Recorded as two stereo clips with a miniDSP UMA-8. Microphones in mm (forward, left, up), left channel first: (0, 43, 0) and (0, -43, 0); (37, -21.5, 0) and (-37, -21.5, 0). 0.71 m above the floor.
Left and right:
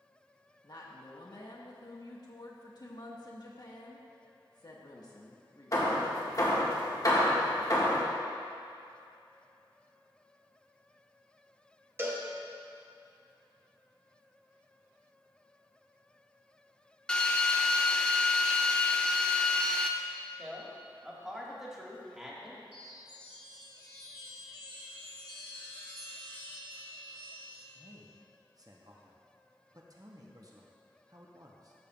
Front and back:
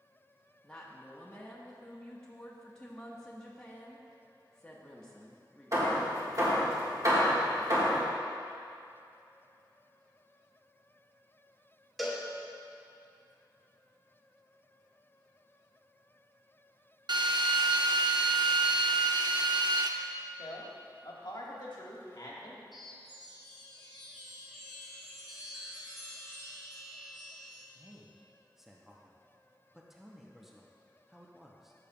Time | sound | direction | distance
0.6 | a woman speaking | 80° left | 1.0 m
5.7 | hammering | 140° left | 1.7 m
12.0 | a cowbell | 90° right | 1.2 m
17.1 | a drill | 170° left | 0.5 m
20.4 | a man speaking | 5° right | 1.5 m
22.7 | a chime | 90° right | 2 m
27.8 | a man speaking | 95° right | 0.8 m